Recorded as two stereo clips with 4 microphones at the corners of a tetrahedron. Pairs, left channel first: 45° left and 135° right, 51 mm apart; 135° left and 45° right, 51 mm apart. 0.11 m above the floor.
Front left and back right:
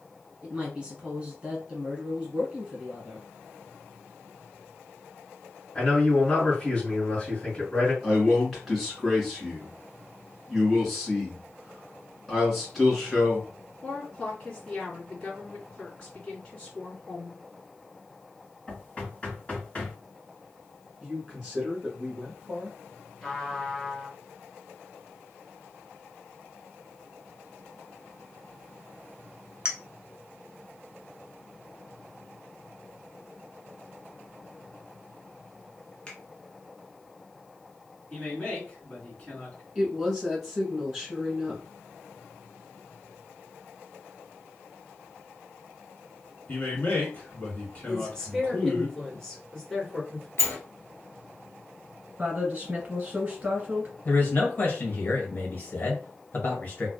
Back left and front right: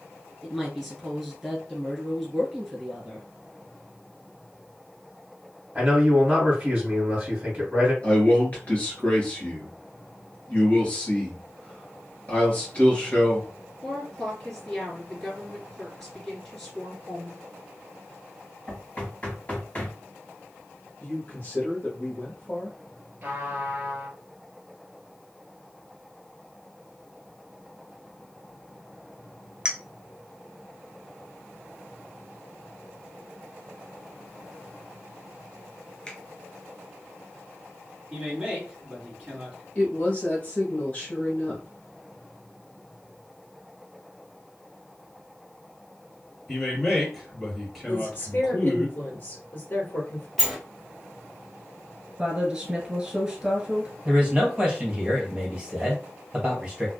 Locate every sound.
0.4 s a woman speaking: 130° right, 1.4 m
5.8 s a man speaking: straight ahead, 1.6 m
8.0 s a man speaking: 130° left, 1.6 m
13.8 s a woman speaking: 65° left, 1.7 m
18.7 s knocking: 90° left, 1.5 m
21.0 s a man speaking: 135° left, 1.2 m
23.2 s a trumpet: 30° right, 0.9 m
29.6 s a clink: 90° right, 0.7 m
36.1 s a finger snap: 80° left, 0.9 m
38.1 s a man speaking: straight ahead, 1.8 m
39.8 s a woman speaking: 145° left, 1.2 m
46.5 s a man speaking: 45° left, 1.9 m
47.9 s a woman speaking: 120° left, 1.4 m
50.4 s a sliding door: 45° left, 1.3 m
52.2 s a woman speaking: 80° right, 1.4 m
54.0 s a man speaking: 15° left, 1.6 m